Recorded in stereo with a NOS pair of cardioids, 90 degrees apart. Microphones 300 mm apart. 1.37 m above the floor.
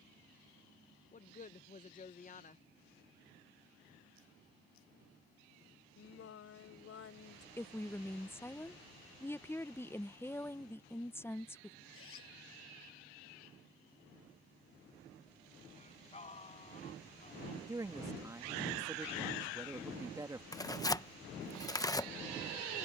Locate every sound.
1.1 s a woman speaking: 30° left
6.0 s singing: 60° left
7.6 s a woman speaking: 10° left
11.9 s a zipper: 50° left
15.8 s singing: 25° left
17.7 s a woman speaking: 10° right
20.5 s tearing paper: 10° left